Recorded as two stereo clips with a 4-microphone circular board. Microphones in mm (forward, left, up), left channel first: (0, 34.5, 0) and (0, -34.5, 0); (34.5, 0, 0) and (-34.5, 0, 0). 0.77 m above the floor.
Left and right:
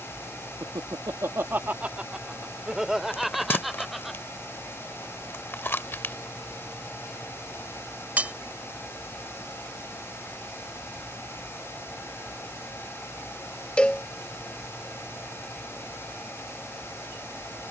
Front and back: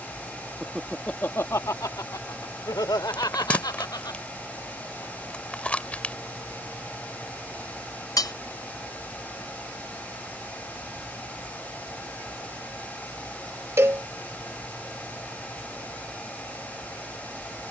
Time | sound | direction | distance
0.6 | laughter | 105° right | ?
3.1 | a bell | 60° left | ?
8.2 | cutlery clinking | 25° right | ?
13.8 | a cowbell | 155° left | ?